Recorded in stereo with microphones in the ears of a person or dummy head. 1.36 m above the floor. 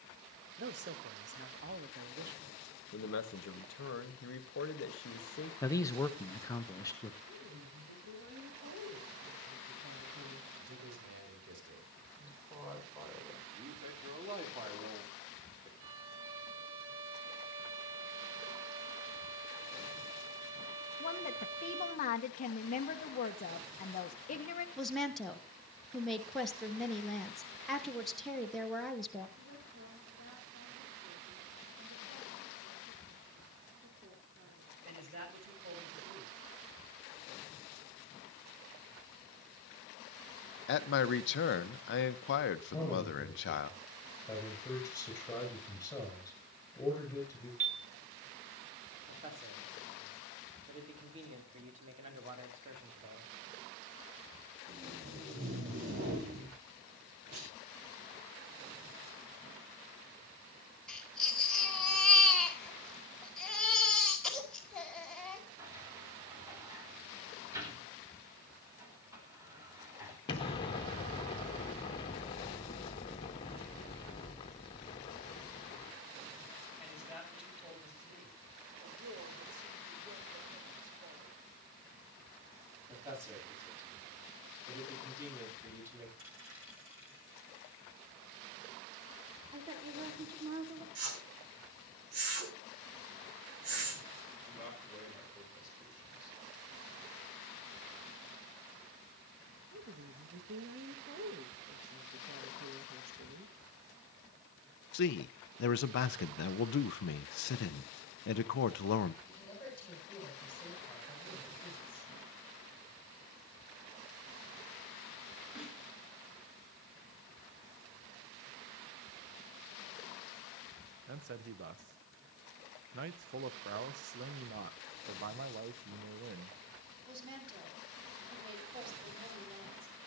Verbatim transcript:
No cell phones, not all the television. When the messenger returned, he reported that she was safe. Ali's working accomplished with. Jiggles mad and kissed her. Fire, fire away. You bet your life I will. One that the feeble-minded can remember the words of, and those ignorant was Manto, who made quest through many lands, afterwards tarried there where I was born. And is that what you call the At my return, I inquired for the oh, mother and child. Having first subscribed it themselves, ordered it to be... Professor, would it be convenient for you to make an underwater excursion today? Professor, he said to me, would it be convenient for you to make... I thought you were a hundred miles away. You lock away my protestations. I believe everything I am told, observed the Calico hastily. See, there is a basket that will do for me to sit in, and a cord to lower me. You deliver it to your feeder for safeguard while he retreats. Then said he thus, Knights full of prowess, slay me not, for by my life ye may win. 'Twas Manto, who made quest through many lands,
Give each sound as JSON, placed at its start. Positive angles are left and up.
{"t": 0.6, "sound": "a man speaking", "side_deg": -50, "distance_m": 0.9}
{"t": 2.9, "sound": "a man speaking", "side_deg": 60, "distance_m": 1.2}
{"t": 5.6, "sound": "a man speaking", "side_deg": 15, "distance_m": 0.8}
{"t": 7.3, "sound": "a woman speaking", "side_deg": -85, "distance_m": 7.5}
{"t": 10.5, "sound": "a man speaking", "side_deg": -75, "distance_m": 5.0}
{"t": 12.2, "sound": "a woman speaking", "side_deg": -15, "distance_m": 5.5}
{"t": 13.5, "sound": "a man speaking", "side_deg": -35, "distance_m": 3.0}
{"t": 15.8, "sound": "a violin", "side_deg": -25, "distance_m": 0.7}
{"t": 21.0, "sound": "a woman speaking", "side_deg": 35, "distance_m": 0.8}
{"t": 24.8, "sound": "a woman speaking", "side_deg": 0, "distance_m": 1.1}
{"t": 29.4, "sound": "a woman speaking", "side_deg": -75, "distance_m": 4.0}
{"t": 34.9, "sound": "a man speaking", "side_deg": -70, "distance_m": 6.5}
{"t": 40.7, "sound": "a man speaking", "side_deg": 65, "distance_m": 0.8}
{"t": 42.7, "sound": "a man speaking", "side_deg": 15, "distance_m": 6.5}
{"t": 47.6, "sound": "a piano", "side_deg": -45, "distance_m": 1.5}
{"t": 49.1, "sound": "a man speaking", "side_deg": -40, "distance_m": 2.5}
{"t": 54.7, "sound": "tape being pulled", "side_deg": -50, "distance_m": 3.0}
{"t": 60.9, "sound": "a baby crying", "side_deg": 0, "distance_m": 4.0}
{"t": 65.6, "sound": "a sliding door", "side_deg": -25, "distance_m": 3.5}
{"t": 70.3, "sound": "an explosion", "side_deg": 25, "distance_m": 1.6}
{"t": 76.8, "sound": "a man speaking", "side_deg": -10, "distance_m": 7.5}
{"t": 78.8, "sound": "a woman speaking", "side_deg": -50, "distance_m": 3.5}
{"t": 82.9, "sound": "a man speaking", "side_deg": -20, "distance_m": 8.5}
{"t": 86.2, "sound": "a dropped coin", "side_deg": -80, "distance_m": 8.5}
{"t": 89.5, "sound": "a woman speaking", "side_deg": -30, "distance_m": 2.5}
{"t": 91.0, "sound": "a whoosh", "side_deg": -65, "distance_m": 1.8}
{"t": 94.5, "sound": "a man speaking", "side_deg": -10, "distance_m": 4.5}
{"t": 99.7, "sound": "a woman speaking", "side_deg": -65, "distance_m": 1.5}
{"t": 104.9, "sound": "a man speaking", "side_deg": 55, "distance_m": 0.6}
{"t": 109.2, "sound": "a man speaking", "side_deg": 10, "distance_m": 6.0}
{"t": 115.5, "sound": "a snare drum", "side_deg": -10, "distance_m": 4.5}
{"t": 121.1, "sound": "a man speaking", "side_deg": -65, "distance_m": 0.6}
{"t": 127.1, "sound": "a woman speaking", "side_deg": -35, "distance_m": 4.5}